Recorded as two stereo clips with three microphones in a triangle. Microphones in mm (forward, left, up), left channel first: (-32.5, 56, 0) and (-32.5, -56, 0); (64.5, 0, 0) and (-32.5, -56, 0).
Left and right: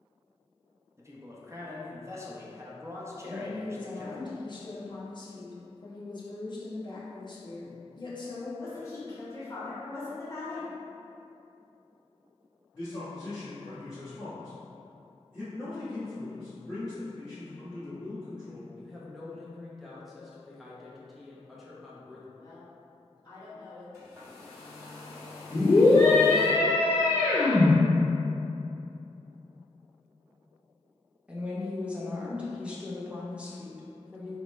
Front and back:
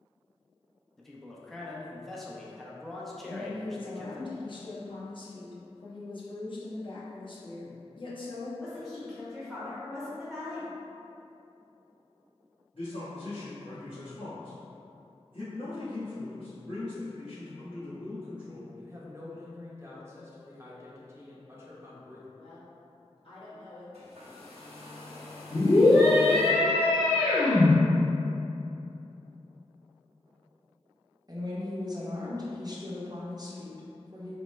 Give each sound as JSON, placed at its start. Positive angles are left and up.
{"t": 1.0, "sound": "a man speaking", "azimuth_deg": -55, "distance_m": 0.5}
{"t": 3.2, "sound": "a woman speaking", "azimuth_deg": 55, "distance_m": 0.8}
{"t": 8.6, "sound": "a woman speaking", "azimuth_deg": 120, "distance_m": 0.7}
{"t": 12.7, "sound": "a man speaking", "azimuth_deg": 30, "distance_m": 1.1}
{"t": 18.8, "sound": "a woman speaking", "azimuth_deg": -175, "distance_m": 0.6}
{"t": 22.4, "sound": "a woman speaking", "azimuth_deg": 45, "distance_m": 1.4}
{"t": 23.9, "sound": "a hair dryer", "azimuth_deg": -150, "distance_m": 0.9}
{"t": 25.5, "sound": "a scream", "azimuth_deg": 35, "distance_m": 1.7}
{"t": 31.3, "sound": "a woman speaking", "azimuth_deg": -165, "distance_m": 0.5}